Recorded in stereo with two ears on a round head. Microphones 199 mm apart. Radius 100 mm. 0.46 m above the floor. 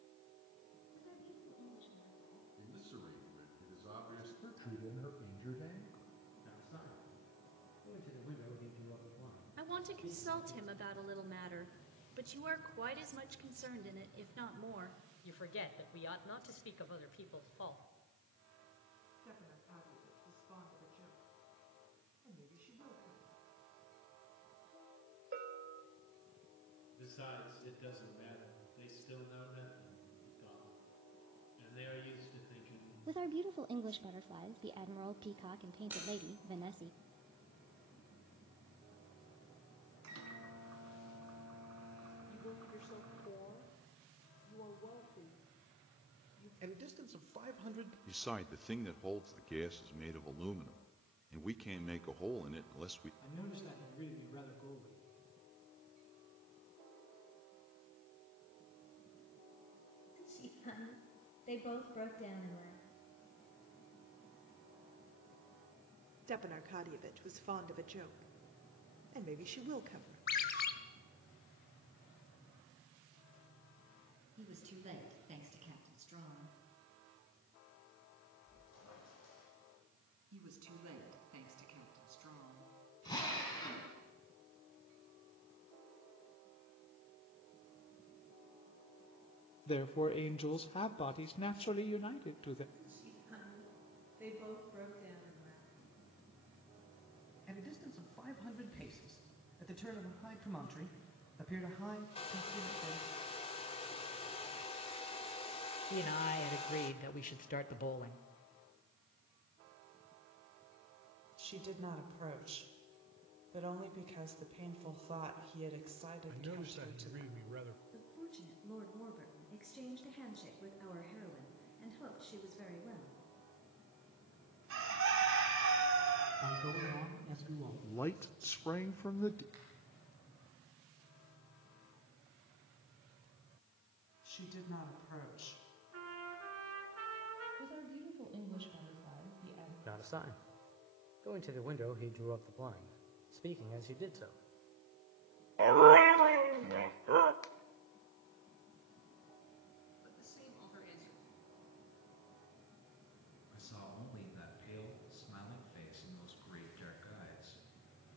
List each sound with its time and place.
0.9 s a woman speaking: 70° left (ahead or behind), 6 m; by 2.5 s 75° left (ahead or behind), 7.5 m
2.6 s a man speaking: 20° right (ahead or behind), 6.5 m
4.4 s a man speaking: 20° left (ahead or behind), 2 m
6.4 s a man speaking: 65° left (ahead or behind), 6.5 m
9.6 s a woman speaking: 45° right (ahead or behind), 1.7 m
15.2 s a woman speaking: 60° left (ahead or behind), 1.5 m
19.2 s a woman speaking: 10° right (ahead or behind), 5 m
25.3 s a bell: 40° right (ahead or behind), 1.6 m
27.0 s a man speaking: 70° left (ahead or behind), 7.5 m
33.1 s a woman speaking: 20° right (ahead or behind), 0.7 m
35.9 s cutlery clinking: 10° right (ahead or behind), 9.5 m
40.0 s a microwave: 70° right (ahead or behind), 3.5 m
42.3 s a woman speaking: 30° left (ahead or behind), 1.7 m
46.6 s a man speaking: 30° right (ahead or behind), 1.7 m
48.1 s a man speaking: centre (ahead or behind), 0.8 m
53.2 s a man speaking: 20° left (ahead or behind), 5.5 m
60.2 s a woman speaking: 35° left (ahead or behind), 2 m
66.3 s a woman speaking: 35° right (ahead or behind), 1.3 m
70.3 s a ringtone: 45° left (ahead or behind), 1.2 m
74.4 s a woman speaking: 30° right (ahead or behind), 5.5 m
78.5 s a squeak: 85° left, 10 m
80.3 s a woman speaking: 70° right (ahead or behind), 5 m
83.0 s a drill: 20° left (ahead or behind), 5.5 m
89.7 s a man speaking: 25° left (ahead or behind), 1.0 m
92.8 s a woman speaking: 10° right (ahead or behind), 8.5 m
97.5 s a man speaking: centre (ahead or behind), 2.5 m
102.2 s a hair dryer: 25° left (ahead or behind), 1.3 m
105.9 s a man speaking: 40° left (ahead or behind), 1.3 m
111.4 s a woman speaking: 25° right (ahead or behind), 2.5 m
116.3 s a man speaking: 55° right (ahead or behind), 1.6 m
117.9 s a woman speaking: centre (ahead or behind), 5.5 m
124.7 s a bird: 65° right (ahead or behind), 4.5 m
126.4 s a man speaking: 25° right (ahead or behind), 4 m
127.8 s a man speaking: 10° left (ahead or behind), 0.8 m
129.5 s a finger snap: 15° right (ahead or behind), 8 m
134.2 s a woman speaking: 65° left (ahead or behind), 4 m
135.9 s a trumpet: 70° right (ahead or behind), 7 m
137.6 s a woman speaking: 20° right (ahead or behind), 3.5 m
139.8 s a man speaking: 15° right (ahead or behind), 1.2 m
145.6 s a dog barking: 50° right (ahead or behind), 0.6 m
147.4 s a finger snap: 15° left (ahead or behind), 0.6 m
150.0 s a man speaking: 80° left, 5 m
153.5 s a man speaking: 75° left (ahead or behind), 6.5 m